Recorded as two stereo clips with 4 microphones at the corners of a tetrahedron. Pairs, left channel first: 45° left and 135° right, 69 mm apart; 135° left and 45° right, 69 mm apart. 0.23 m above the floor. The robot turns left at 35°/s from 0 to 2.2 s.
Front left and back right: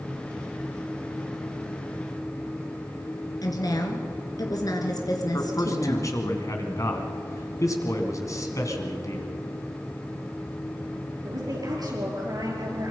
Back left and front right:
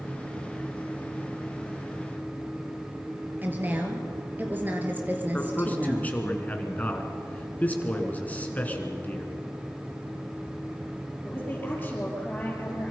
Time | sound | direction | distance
3.4 | a woman speaking | 20° left | 3.5 m
5.3 | a man speaking | 75° left | 2.5 m
11.2 | a woman speaking | 155° right | 5 m